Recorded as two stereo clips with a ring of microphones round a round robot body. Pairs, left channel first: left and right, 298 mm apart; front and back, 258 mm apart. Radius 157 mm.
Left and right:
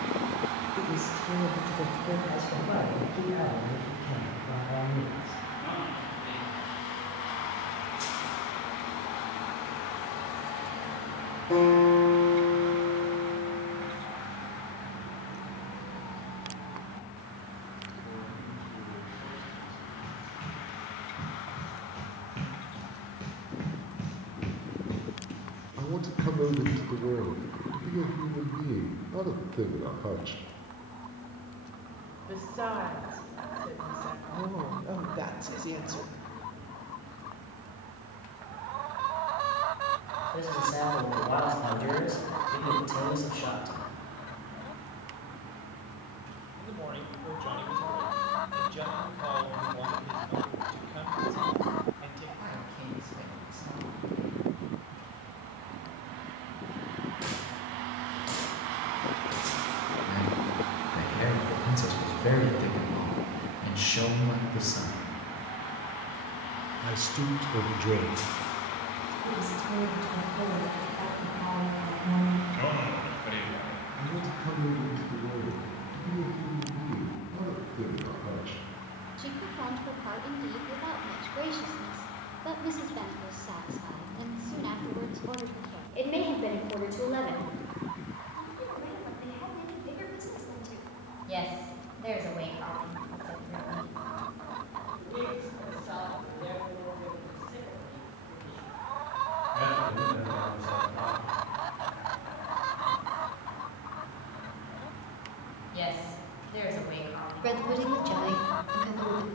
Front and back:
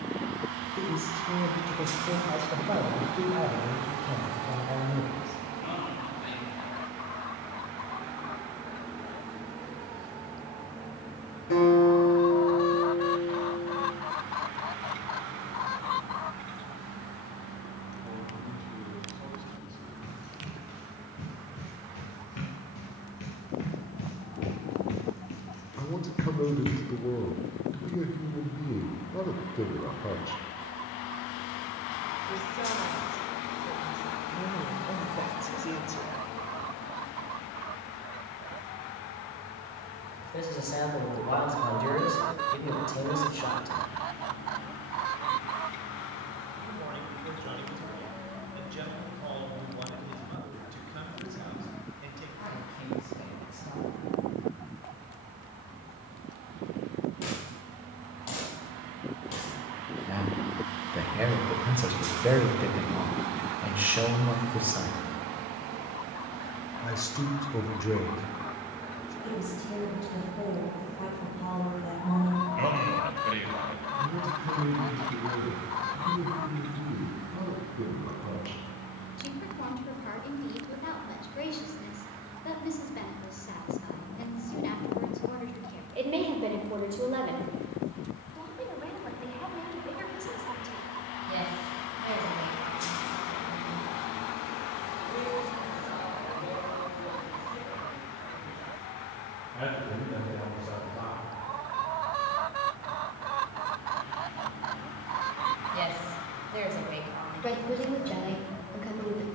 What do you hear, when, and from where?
0.8 s a woman speaking: 160° right, 1.4 m
2.3 s a man speaking: 120° left, 1.5 m
5.6 s a man speaking: 10° left, 4 m
11.5 s a guitar: 20° left, 3.5 m
18.0 s a man speaking: 125° left, 2.5 m
20.0 s running footsteps: 30° right, 4.5 m; by 26.8 s 75° left, 1.4 m
25.8 s a man speaking: 50° right, 1.0 m
32.3 s a woman speaking: 10° right, 1.5 m
34.3 s a woman speaking: 30° right, 1.0 m
40.2 s a man speaking: 40° left, 2 m
46.6 s a man speaking: 155° right, 1.8 m
52.4 s a man speaking: 30° right, 2.5 m
57.2 s a dropped coin: 15° right, 3 m
60.1 s a man speaking: 100° left, 1.7 m
66.8 s a man speaking: 65° right, 0.9 m
69.2 s a woman speaking: 65° right, 3 m
72.5 s a man speaking: 140° left, 1.7 m
74.0 s a man speaking: 155° right, 2.5 m
79.2 s a woman speaking: 25° right, 1.1 m
85.9 s a woman speaking: 135° left, 1.2 m
88.3 s a woman speaking: 85° left, 2 m
91.3 s a woman speaking: straight behind, 1.8 m
95.0 s a man speaking: 45° right, 5 m
99.5 s a man speaking: 85° right, 2.5 m
105.7 s a woman speaking: 130° left, 1.9 m
107.4 s a woman speaking: 85° right, 1.4 m